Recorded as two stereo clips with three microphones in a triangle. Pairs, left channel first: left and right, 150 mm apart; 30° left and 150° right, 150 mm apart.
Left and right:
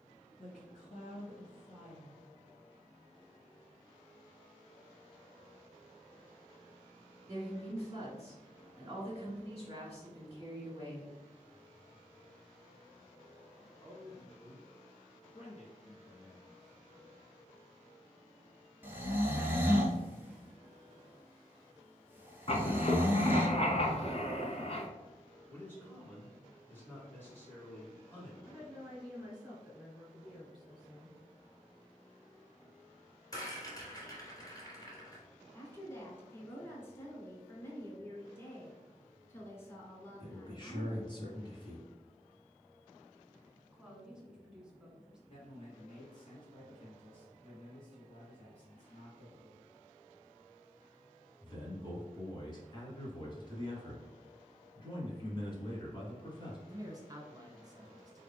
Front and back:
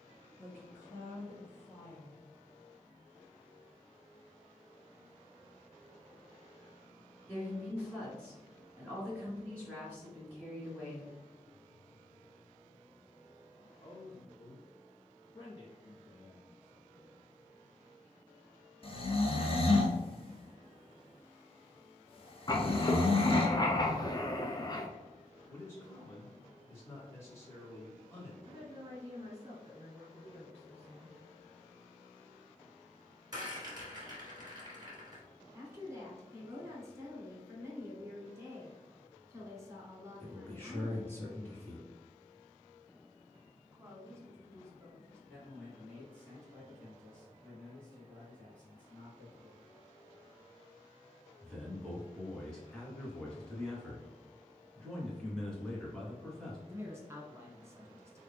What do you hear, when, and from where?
0.4 s a woman speaking: 100° left, 2 m
7.3 s a woman speaking: 45° right, 1.8 m
13.8 s a man speaking: 15° left, 1.4 m
15.3 s a man speaking: 85° left, 1.6 m
18.8 s snoring: 15° right, 0.9 m
22.5 s writing: 75° left, 0.7 m
25.5 s a man speaking: 50° left, 1.8 m
28.5 s a woman speaking: 170° right, 1.5 m
33.3 s a rattle: 150° left, 2 m
35.5 s a woman speaking: 155° left, 1.5 m
40.2 s a man speaking: 95° left, 1.9 m
43.7 s a woman speaking: 160° right, 1.3 m
45.3 s a man speaking: 110° left, 1.7 m
51.4 s a man speaking: 110° left, 1.8 m
56.7 s a man speaking: 105° right, 1.3 m